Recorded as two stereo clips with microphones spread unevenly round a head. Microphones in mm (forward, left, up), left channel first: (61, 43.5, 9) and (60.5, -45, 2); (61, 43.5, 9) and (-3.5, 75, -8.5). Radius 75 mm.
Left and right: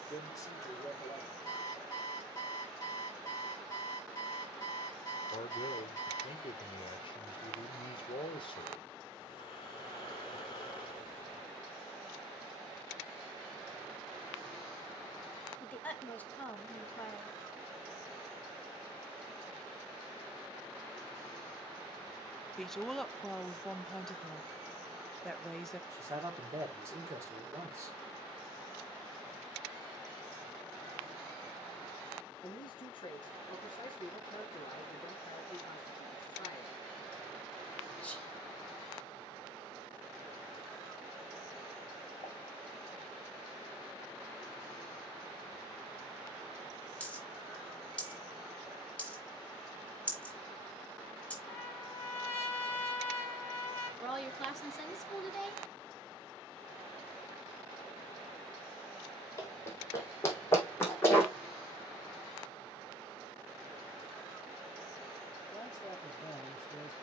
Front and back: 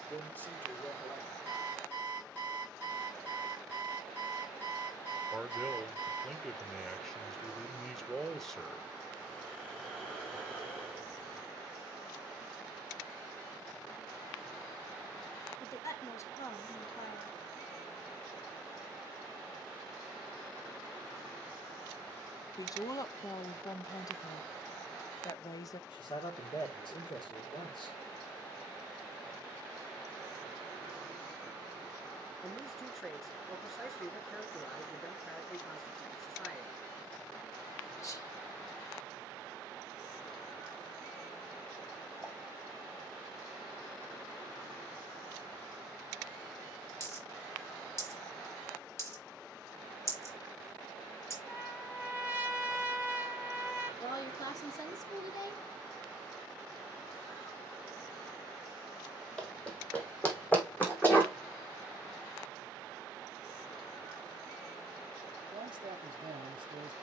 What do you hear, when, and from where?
0.1 s a man speaking: 40° left, 2.5 m
1.4 s an alarm clock: 40° left, 6 m
5.3 s a man speaking: 60° left, 1.3 m
9.1 s breathing: 50° left, 4.5 m
15.6 s a woman speaking: 20° left, 1.7 m
22.6 s a woman speaking: 5° left, 0.7 m
25.9 s a man speaking: 30° right, 2 m
32.4 s a man speaking: 60° left, 3.5 m
38.0 s whispering: 15° left, 3.5 m
42.2 s a pop: 45° left, 6.5 m
47.0 s a dropped coin: 20° left, 5 m
51.5 s a trumpet: 35° left, 7 m
54.0 s a woman speaking: 5° left, 2.5 m
59.4 s running footsteps: 45° left, 3.5 m; by 61.3 s 30° left, 5 m
65.5 s a man speaking: 170° left, 0.7 m